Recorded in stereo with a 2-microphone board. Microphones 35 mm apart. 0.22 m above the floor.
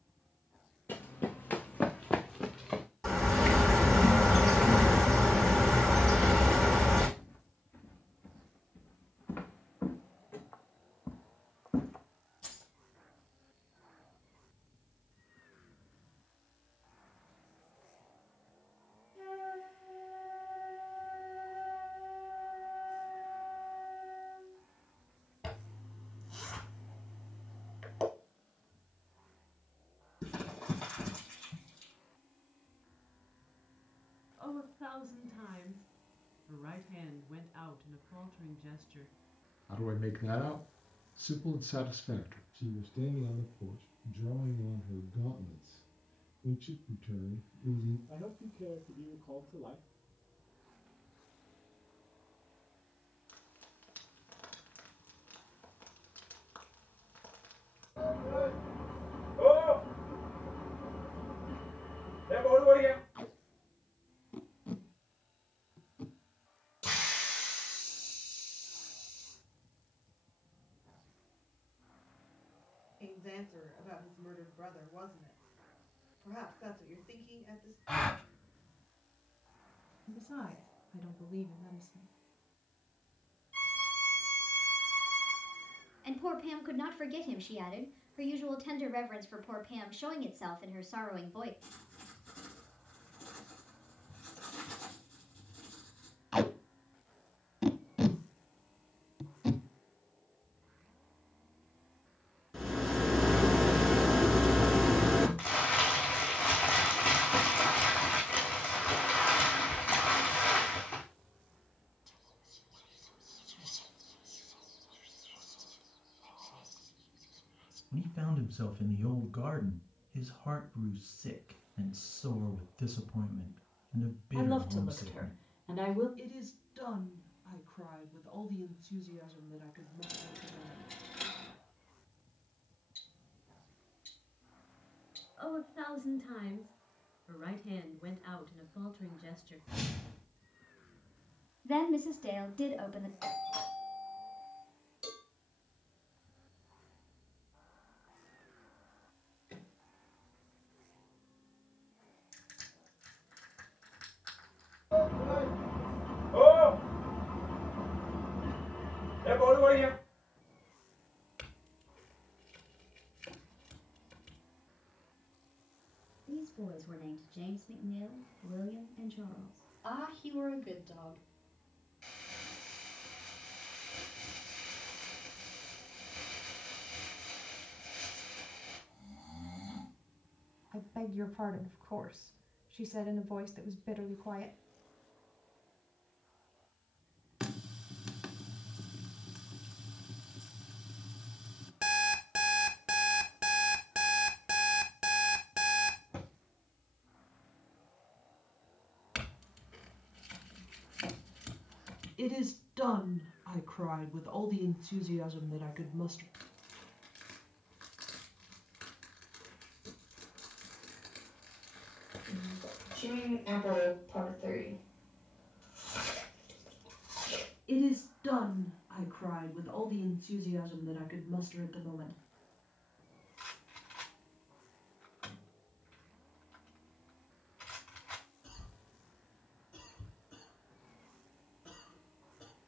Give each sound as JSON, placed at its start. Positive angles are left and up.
{"t": 0.9, "sound": "running footsteps", "side_deg": 75, "distance_m": 0.9}
{"t": 3.0, "sound": "a bird", "side_deg": 5, "distance_m": 1.9}
{"t": 7.2, "sound": "footsteps", "side_deg": 65, "distance_m": 2.5}
{"t": 12.4, "sound": "keys jangling", "side_deg": 25, "distance_m": 5.5}
{"t": 19.1, "sound": "a flute", "side_deg": 20, "distance_m": 3.5}
{"t": 25.4, "sound": "a zipper", "side_deg": 20, "distance_m": 2.0}
{"t": 30.2, "sound": "crumpling", "side_deg": 35, "distance_m": 5.0}
{"t": 34.4, "sound": "a woman speaking", "side_deg": -25, "distance_m": 1.5}
{"t": 39.7, "sound": "a man speaking", "side_deg": 55, "distance_m": 2.0}
{"t": 42.5, "sound": "a man speaking", "side_deg": 50, "distance_m": 5.0}
{"t": 48.1, "sound": "a man speaking", "side_deg": 25, "distance_m": 4.5}
{"t": 53.3, "sound": "frying", "side_deg": 60, "distance_m": 1.4}
{"t": 58.0, "sound": "a shout", "side_deg": 40, "distance_m": 3.5}
{"t": 63.1, "sound": "tape being pulled", "side_deg": 45, "distance_m": 0.6}
{"t": 66.8, "sound": "a hiss", "side_deg": 40, "distance_m": 3.0}
{"t": 73.0, "sound": "a woman speaking", "side_deg": 40, "distance_m": 4.5}
{"t": 77.9, "sound": "a gasp", "side_deg": 25, "distance_m": 0.9}
{"t": 80.1, "sound": "a woman speaking", "side_deg": 25, "distance_m": 3.0}
{"t": 83.5, "sound": "a violin", "side_deg": 50, "distance_m": 1.8}
{"t": 86.0, "sound": "a woman speaking", "side_deg": -10, "distance_m": 1.8}
{"t": 91.6, "sound": "writing", "side_deg": 35, "distance_m": 4.5}
{"t": 96.3, "sound": "tape being pulled", "side_deg": -10, "distance_m": 0.6}
{"t": 102.5, "sound": "a rattle", "side_deg": 0, "distance_m": 1.7}
{"t": 105.4, "sound": "crumpling", "side_deg": 55, "distance_m": 4.0}
{"t": 112.1, "sound": "whispering", "side_deg": 5, "distance_m": 1.7}
{"t": 117.9, "sound": "a man speaking", "side_deg": -20, "distance_m": 2.0}
{"t": 124.3, "sound": "a woman speaking", "side_deg": 30, "distance_m": 6.0}
{"t": 126.2, "sound": "a woman speaking", "side_deg": 30, "distance_m": 3.0}
{"t": 130.0, "sound": "a dropped coin", "side_deg": 10, "distance_m": 1.8}
{"t": 132.9, "sound": "ticking", "side_deg": 60, "distance_m": 3.0}
{"t": 135.4, "sound": "a woman speaking", "side_deg": 30, "distance_m": 2.5}
{"t": 139.7, "sound": "a whoosh", "side_deg": 5, "distance_m": 0.8}
{"t": 141.7, "sound": "a woman speaking", "side_deg": 40, "distance_m": 1.3}
{"t": 143.2, "sound": "a doorbell", "side_deg": 20, "distance_m": 3.5}
{"t": 145.0, "sound": "a cowbell", "side_deg": -15, "distance_m": 1.6}
{"t": 149.5, "sound": "a microwave", "side_deg": 50, "distance_m": 3.0}
{"t": 152.3, "sound": "crushing", "side_deg": 35, "distance_m": 4.0}
{"t": 154.9, "sound": "a shout", "side_deg": 40, "distance_m": 4.0}
{"t": 161.4, "sound": "a clink", "side_deg": 20, "distance_m": 2.5}
{"t": 166.3, "sound": "a woman speaking", "side_deg": 30, "distance_m": 2.5}
{"t": 169.8, "sound": "a woman speaking", "side_deg": 40, "distance_m": 6.0}
{"t": 172.0, "sound": "crumpling", "side_deg": 25, "distance_m": 2.5}
{"t": 178.9, "sound": "snoring", "side_deg": 30, "distance_m": 6.0}
{"t": 180.7, "sound": "a woman speaking", "side_deg": -25, "distance_m": 1.5}
{"t": 187.4, "sound": "a running tap", "side_deg": -10, "distance_m": 0.6}
{"t": 191.8, "sound": "an alarm clock", "side_deg": -25, "distance_m": 1.2}
{"t": 196.1, "sound": "a thud", "side_deg": 35, "distance_m": 4.5}
{"t": 199.2, "sound": "a clink", "side_deg": 0, "distance_m": 2.0}
{"t": 202.2, "sound": "a woman speaking", "side_deg": -25, "distance_m": 1.3}
{"t": 206.3, "sound": "tearing paper", "side_deg": 35, "distance_m": 3.0}
{"t": 212.3, "sound": "chewing", "side_deg": 45, "distance_m": 3.5}
{"t": 217.7, "sound": "a woman speaking", "side_deg": 60, "distance_m": 2.0}
{"t": 223.4, "sound": "a rattle", "side_deg": 45, "distance_m": 6.0}
{"t": 228.4, "sound": "a cough", "side_deg": 35, "distance_m": 3.0}